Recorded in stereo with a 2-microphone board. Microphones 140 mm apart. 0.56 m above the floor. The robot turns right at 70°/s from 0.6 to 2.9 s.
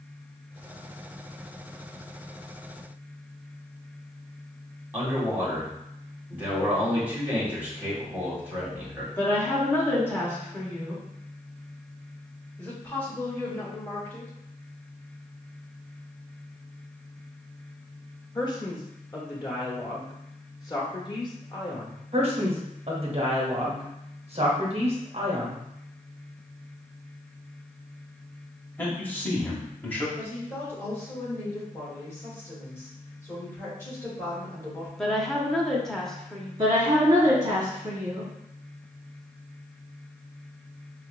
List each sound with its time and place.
4.9 s a man speaking: 10° right (ahead or behind), 1.6 m
9.2 s a woman speaking: 15° left (ahead or behind), 1.2 m
12.6 s a woman speaking: 15° left (ahead or behind), 1.6 m
18.4 s a man speaking: 30° left (ahead or behind), 1.0 m
22.1 s a man speaking: 45° right (ahead or behind), 1.2 m
28.8 s a man speaking: 10° left (ahead or behind), 1.1 m
30.2 s a woman speaking: 20° left (ahead or behind), 2 m
35.0 s a woman speaking: 5° left (ahead or behind), 0.7 m
36.6 s a woman speaking: 30° right (ahead or behind), 1.3 m